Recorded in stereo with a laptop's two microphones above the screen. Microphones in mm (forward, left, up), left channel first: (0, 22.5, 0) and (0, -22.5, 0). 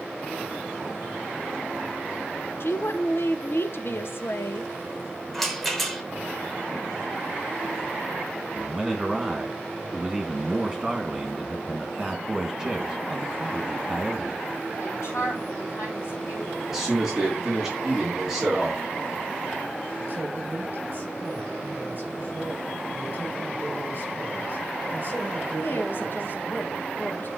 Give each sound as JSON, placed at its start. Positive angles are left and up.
{"t": 2.6, "sound": "a woman speaking", "side_deg": 60, "distance_m": 0.6}
{"t": 5.3, "sound": "a rattle", "side_deg": 5, "distance_m": 1.0}
{"t": 8.6, "sound": "a man speaking", "side_deg": -10, "distance_m": 1.4}
{"t": 14.8, "sound": "a woman speaking", "side_deg": 80, "distance_m": 4.5}
{"t": 16.7, "sound": "a man speaking", "side_deg": -10, "distance_m": 2.0}
{"t": 20.1, "sound": "a woman speaking", "side_deg": -40, "distance_m": 5.0}
{"t": 25.6, "sound": "a woman speaking", "side_deg": 50, "distance_m": 1.5}